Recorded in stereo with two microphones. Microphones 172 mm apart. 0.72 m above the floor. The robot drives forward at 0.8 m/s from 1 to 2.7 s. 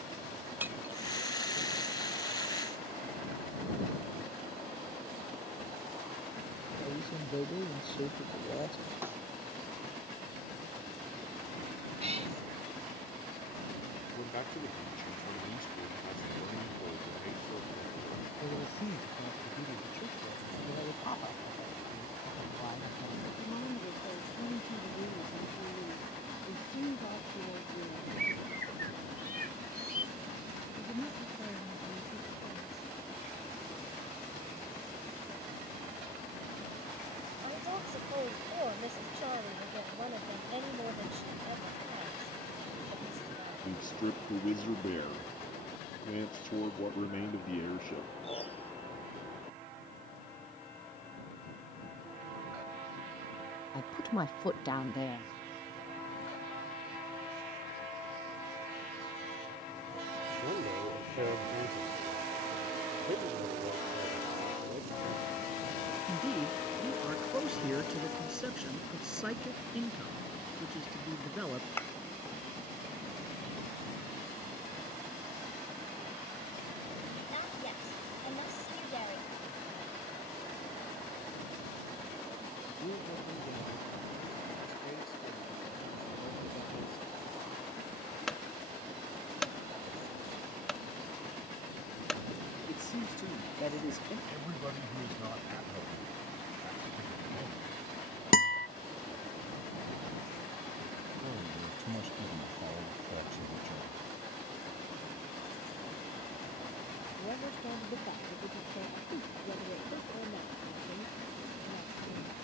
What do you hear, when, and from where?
0.6 s breaking glass: 10° right (ahead or behind)
6.8 s a man speaking: 25° left (ahead or behind)
9.0 s a snare drum: 10° right (ahead or behind)
12.0 s a cat meowing: 40° right (ahead or behind)
14.1 s a man speaking: 55° left (ahead or behind)
18.4 s a man speaking: 70° left (ahead or behind)
21.0 s a man speaking: 30° left (ahead or behind)
23.2 s a woman speaking: 50° left (ahead or behind)
28.1 s a bird: 60° right (ahead or behind)
30.8 s a woman speaking: centre (ahead or behind)
37.4 s a woman speaking: 40° right (ahead or behind)
43.6 s a man speaking: 50° left (ahead or behind)
48.2 s a piano: 35° left (ahead or behind)
53.7 s a woman speaking: 25° left (ahead or behind)
60.4 s a man speaking: 65° right (ahead or behind)
66.1 s a man speaking: 5° right (ahead or behind)
71.8 s a thud: 15° left (ahead or behind)
77.3 s a woman speaking: 40° left (ahead or behind)
82.7 s a man speaking: 65° left (ahead or behind)
88.3 s a clunk: 5° left (ahead or behind)
92.7 s a man speaking: 45° left (ahead or behind)
94.3 s a man speaking: 10° right (ahead or behind)
98.3 s a guitar: 55° left (ahead or behind)
101.2 s a man speaking: 40° right (ahead or behind)
107.2 s a woman speaking: 50° left (ahead or behind)